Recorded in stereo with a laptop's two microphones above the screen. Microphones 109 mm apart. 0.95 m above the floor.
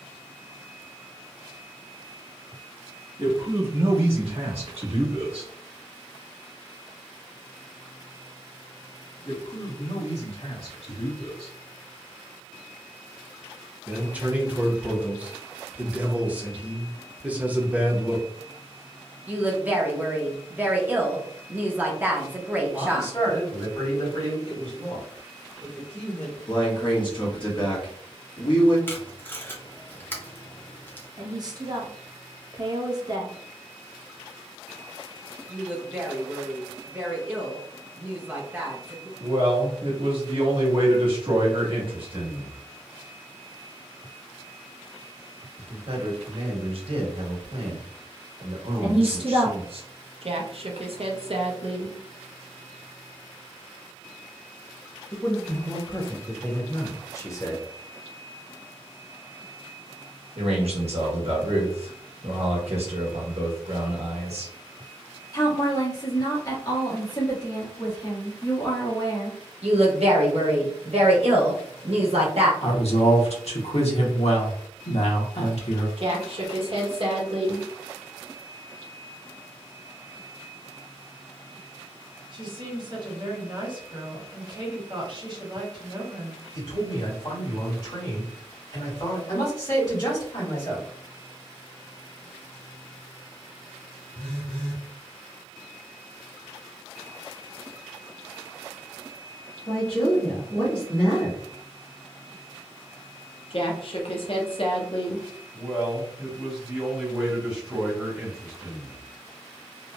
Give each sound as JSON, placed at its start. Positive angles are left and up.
{"t": 3.2, "sound": "a man speaking", "side_deg": -30, "distance_m": 1.1}
{"t": 9.2, "sound": "a man speaking", "side_deg": 65, "distance_m": 1.6}
{"t": 13.9, "sound": "a man speaking", "side_deg": -15, "distance_m": 0.7}
{"t": 19.3, "sound": "a woman speaking", "side_deg": -15, "distance_m": 0.7}
{"t": 22.7, "sound": "a man speaking", "side_deg": 35, "distance_m": 1.5}
{"t": 24.5, "sound": "a woman speaking", "side_deg": 20, "distance_m": 0.9}
{"t": 26.5, "sound": "a man speaking", "side_deg": 50, "distance_m": 1.0}
{"t": 28.9, "sound": "tape being pulled", "side_deg": 20, "distance_m": 0.7}
{"t": 31.2, "sound": "a woman speaking", "side_deg": -35, "distance_m": 0.6}
{"t": 35.5, "sound": "a woman speaking", "side_deg": -15, "distance_m": 0.6}
{"t": 39.2, "sound": "a man speaking", "side_deg": -50, "distance_m": 1.1}
{"t": 45.6, "sound": "a man speaking", "side_deg": -60, "distance_m": 0.9}
{"t": 48.8, "sound": "a woman speaking", "side_deg": -55, "distance_m": 1.2}
{"t": 50.2, "sound": "a woman speaking", "side_deg": -60, "distance_m": 0.5}
{"t": 55.1, "sound": "a man speaking", "side_deg": 30, "distance_m": 0.8}
{"t": 60.4, "sound": "a man speaking", "side_deg": -65, "distance_m": 0.9}
{"t": 65.3, "sound": "a woman speaking", "side_deg": 35, "distance_m": 0.9}
{"t": 69.6, "sound": "a woman speaking", "side_deg": -65, "distance_m": 0.9}
{"t": 72.6, "sound": "a woman speaking", "side_deg": 70, "distance_m": 0.8}
{"t": 76.0, "sound": "a woman speaking", "side_deg": -50, "distance_m": 1.0}
{"t": 82.3, "sound": "a woman speaking", "side_deg": -45, "distance_m": 1.0}
{"t": 86.5, "sound": "a man speaking", "side_deg": 50, "distance_m": 1.6}
{"t": 89.3, "sound": "a man speaking", "side_deg": 40, "distance_m": 1.5}
{"t": 94.2, "sound": "a phone buzzing", "side_deg": 55, "distance_m": 1.4}
{"t": 99.7, "sound": "a woman speaking", "side_deg": 20, "distance_m": 0.8}
{"t": 103.5, "sound": "a woman speaking", "side_deg": 55, "distance_m": 0.6}
{"t": 105.5, "sound": "a man speaking", "side_deg": -10, "distance_m": 1.1}